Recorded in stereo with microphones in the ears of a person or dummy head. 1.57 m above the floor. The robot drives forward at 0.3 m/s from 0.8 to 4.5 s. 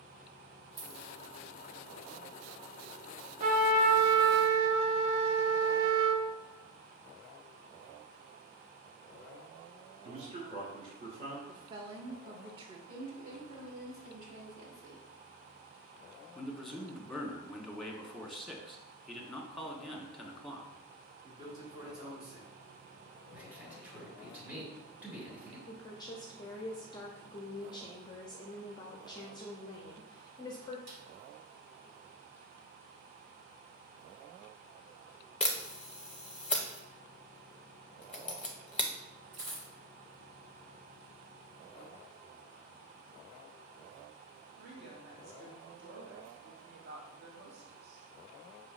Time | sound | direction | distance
0.8 | a dropped coin | 50° right (ahead or behind) | 1.3 m
3.4 | a trumpet | 45° right (ahead or behind) | 0.7 m
10.0 | a man speaking | 45° right (ahead or behind) | 1.3 m
11.5 | a woman speaking | 25° right (ahead or behind) | 0.6 m
12.9 | a woman speaking | 50° right (ahead or behind) | 1.7 m
16.4 | a man speaking | centre (ahead or behind) | 0.8 m
21.2 | a man speaking | 25° right (ahead or behind) | 1.2 m
23.3 | a man speaking | 10° right (ahead or behind) | 1.4 m
25.7 | a woman speaking | 25° left (ahead or behind) | 0.5 m
30.9 | a snare drum | 60° right (ahead or behind) | 1.4 m
35.4 | a camera shutter | 5° left (ahead or behind) | 0.5 m
39.3 | a dropped coin | 40° right (ahead or behind) | 1.3 m
44.6 | a woman speaking | 65° right (ahead or behind) | 1.0 m